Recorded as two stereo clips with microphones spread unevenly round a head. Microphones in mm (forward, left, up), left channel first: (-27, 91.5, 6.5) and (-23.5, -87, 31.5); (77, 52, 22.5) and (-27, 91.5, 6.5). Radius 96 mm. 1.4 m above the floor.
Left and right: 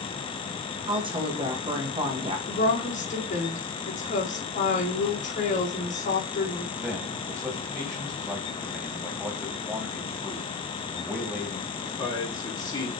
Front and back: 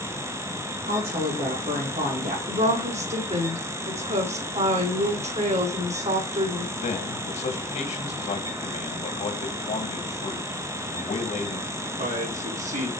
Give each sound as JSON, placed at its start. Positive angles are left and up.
{"t": 0.9, "sound": "a woman speaking", "azimuth_deg": -155, "distance_m": 2.0}
{"t": 2.5, "sound": "a woman speaking", "azimuth_deg": 140, "distance_m": 3.5}
{"t": 6.7, "sound": "a man speaking", "azimuth_deg": -10, "distance_m": 2.0}
{"t": 11.8, "sound": "a man speaking", "azimuth_deg": 160, "distance_m": 4.5}